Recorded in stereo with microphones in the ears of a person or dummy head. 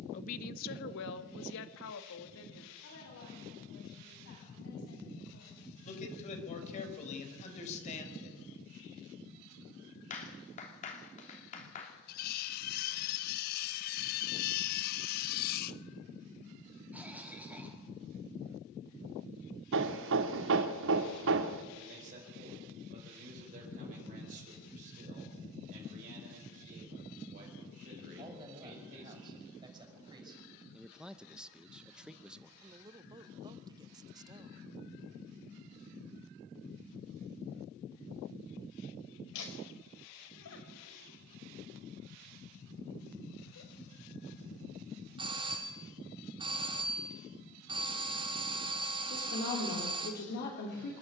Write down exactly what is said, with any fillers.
Obedience to her will was yet powerful within him. I'll add a line to the list for Sal and send it to Nicole. Look into it more carefully and understand him. They separated, but the news of their coming ran swifter still, and Brianna and Kieva, wife of the refrigerator, all men left the house, except the priest. In reply to this speech, a treat was ordered. And the little boat bumped against the stone. This phenomenon, which is not unfrequent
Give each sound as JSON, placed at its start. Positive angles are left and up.
{"t": 0.1, "sound": "a woman speaking", "side_deg": 40, "distance_m": 0.9}
{"t": 2.8, "sound": "a woman speaking", "side_deg": 70, "distance_m": 8.5}
{"t": 5.8, "sound": "a man speaking", "side_deg": 40, "distance_m": 5.0}
{"t": 10.1, "sound": "a clap", "side_deg": 45, "distance_m": 2.5}
{"t": 12.1, "sound": "cutlery clinking", "side_deg": 55, "distance_m": 1.0}
{"t": 16.9, "sound": "a cough", "side_deg": -10, "distance_m": 5.5}
{"t": 19.7, "sound": "hammering", "side_deg": -70, "distance_m": 1.4}
{"t": 21.7, "sound": "a man speaking", "side_deg": -45, "distance_m": 5.0}
{"t": 28.2, "sound": "a man speaking", "side_deg": -25, "distance_m": 7.0}
{"t": 30.7, "sound": "a man speaking", "side_deg": -5, "distance_m": 0.8}
{"t": 32.6, "sound": "a woman speaking", "side_deg": -20, "distance_m": 0.5}
{"t": 39.3, "sound": "laughter", "side_deg": 75, "distance_m": 5.0}
{"t": 45.2, "sound": "a doorbell", "side_deg": -20, "distance_m": 1.5}
{"t": 49.1, "sound": "a woman speaking", "side_deg": 60, "distance_m": 3.0}